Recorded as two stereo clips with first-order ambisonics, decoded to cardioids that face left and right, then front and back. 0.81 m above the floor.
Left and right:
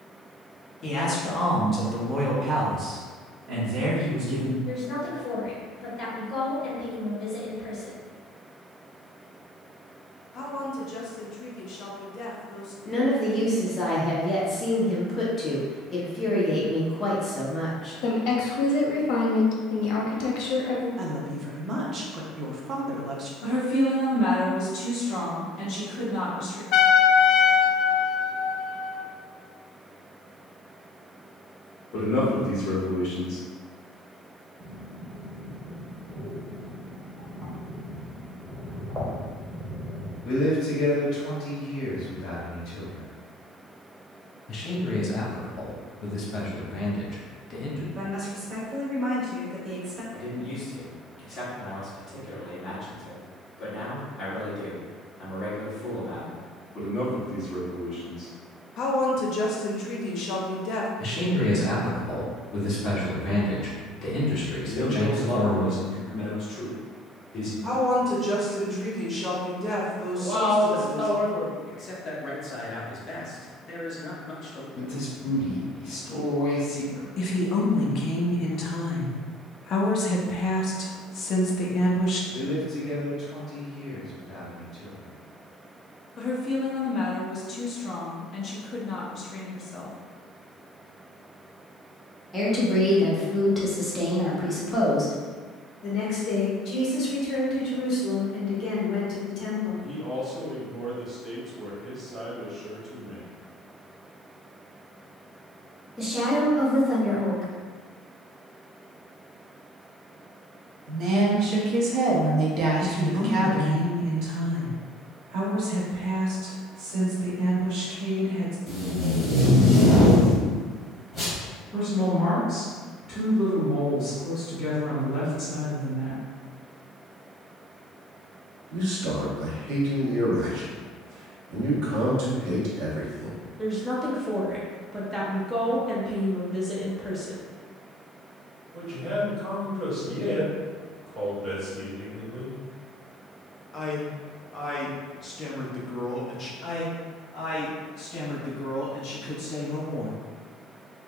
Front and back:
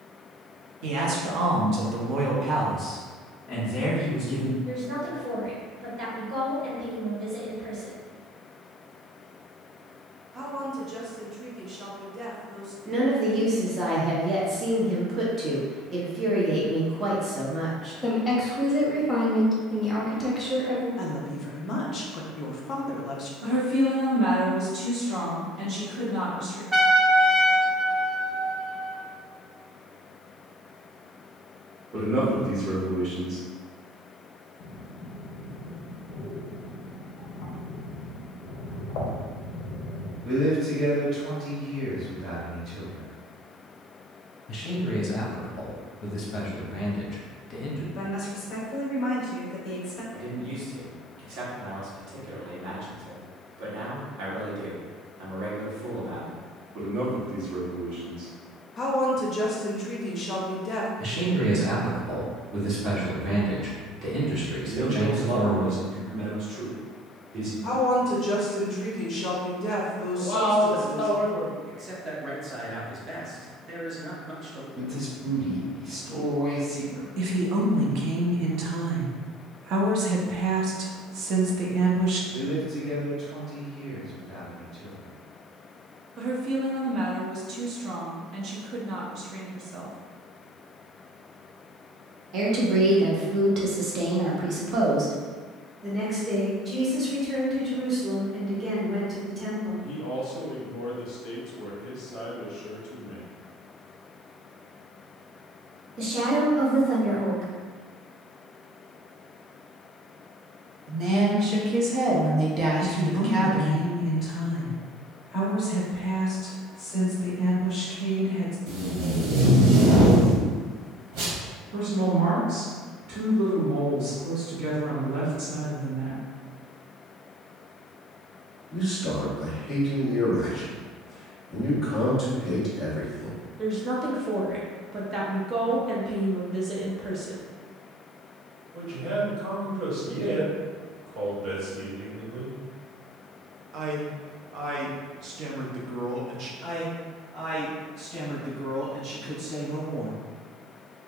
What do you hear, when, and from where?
0.8 s a man speaking: 155° left, 1.0 m; by 4.5 s 50° right, 1.2 m
4.7 s a woman speaking: 160° left, 1.6 m
10.3 s a woman speaking: 120° left, 0.7 m
12.8 s a woman speaking: 140° left, 0.6 m
18.0 s a woman speaking: 80° left, 0.8 m
21.0 s a woman speaking: 40° right, 0.5 m
23.4 s a woman speaking: 135° left, 1.2 m
26.7 s a trumpet: 105° left, 0.6 m
31.9 s a man speaking: 125° left, 1.2 m
34.6 s breathing: 20° right, 0.7 m
40.2 s a man speaking: 130° left, 1.8 m
44.5 s a man speaking: 40° left, 0.7 m
48.0 s a woman speaking: 35° right, 1.0 m
50.1 s a man speaking: 160° left, 1.5 m
56.8 s a man speaking: 155° left, 1.3 m
58.8 s a woman speaking: 55° left, 0.6 m
61.0 s a man speaking: 140° left, 1.6 m
64.7 s a man speaking: 140° left, 1.7 m
67.6 s a woman speaking: 25° right, 0.9 m
70.2 s a woman speaking: 20° right, 0.9 m
71.7 s a man speaking: 130° left, 0.7 m
74.8 s a man speaking: 110° left, 1.9 m
77.2 s a woman speaking: 140° left, 0.6 m
82.3 s a man speaking: 155° left, 0.9 m
86.2 s a woman speaking: 145° left, 0.6 m
92.3 s a woman speaking: 175° left, 0.7 m
95.8 s a woman speaking: 105° left, 1.0 m
99.8 s a man speaking: 25° right, 1.0 m
106.0 s a woman speaking: 175° right, 1.3 m
110.9 s a woman speaking: 130° right, 0.8 m
112.8 s a woman speaking: 85° right, 1.3 m
118.7 s tape being pulled: straight behind, 1.4 m
121.7 s a woman speaking: 170° left, 1.3 m
128.7 s a man speaking: 80° right, 1.0 m
133.6 s a woman speaking: 160° right, 0.6 m
138.7 s a man speaking: 150° right, 1.3 m
143.7 s a man speaking: 155° left, 0.5 m
146.6 s a man speaking: 125° left, 1.8 m